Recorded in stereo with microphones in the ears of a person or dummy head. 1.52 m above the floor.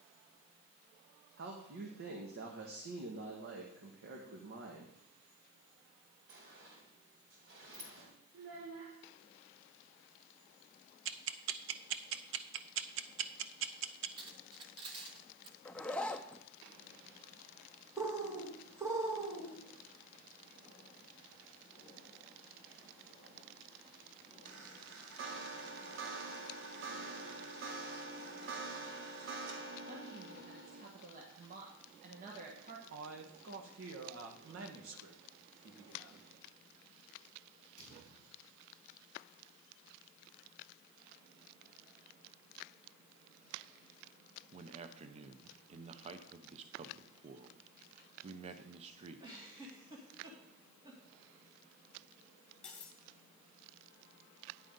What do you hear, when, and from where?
1.4 s a man speaking: 65° right (ahead or behind), 1.4 m
6.3 s a sliding door: 65° right (ahead or behind), 2.5 m
8.3 s a child speaking: 70° right (ahead or behind), 2.5 m
11.1 s ticking: 65° right (ahead or behind), 0.6 m
14.2 s cutlery clinking: 30° right (ahead or behind), 1.3 m
15.7 s a zipper: 5° left (ahead or behind), 0.6 m
18.0 s a bird: 15° right (ahead or behind), 1.5 m
24.4 s a chime: 70° right (ahead or behind), 1.8 m
29.9 s a woman speaking: 50° right (ahead or behind), 1.6 m
32.9 s a man speaking: 80° right, 1.5 m
37.8 s a thud: 50° right (ahead or behind), 4.5 m
44.5 s a man speaking: 30° right (ahead or behind), 0.7 m
49.2 s a giggle: 25° right (ahead or behind), 2.5 m
52.6 s cutlery clinking: 5° left (ahead or behind), 2.5 m